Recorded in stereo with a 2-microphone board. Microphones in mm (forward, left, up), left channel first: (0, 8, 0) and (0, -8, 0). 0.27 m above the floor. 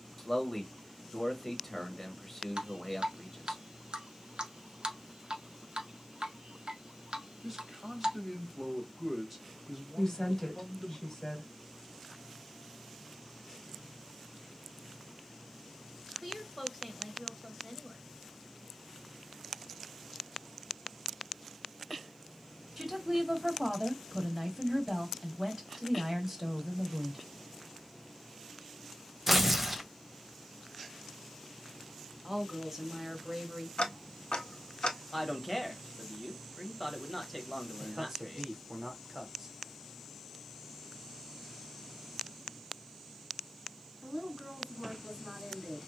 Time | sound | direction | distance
0.2 | a man speaking | 10° left (ahead or behind) | 0.9 m
2.6 | dripping | 55° right (ahead or behind) | 0.6 m
7.4 | a man speaking | 5° right (ahead or behind) | 1.1 m
10.0 | a woman speaking | 20° left (ahead or behind) | 1.7 m
16.2 | a woman speaking | centre (ahead or behind) | 0.9 m
22.8 | a woman speaking | 5° right (ahead or behind) | 1.3 m
29.3 | tearing paper | 15° right (ahead or behind) | 0.5 m
32.2 | a woman speaking | 15° right (ahead or behind) | 0.9 m
33.8 | ticking | 80° left | 0.6 m
35.1 | a man speaking | centre (ahead or behind) | 0.9 m
37.8 | a man speaking | 35° right (ahead or behind) | 1.2 m
44.0 | a woman speaking | 5° left (ahead or behind) | 2 m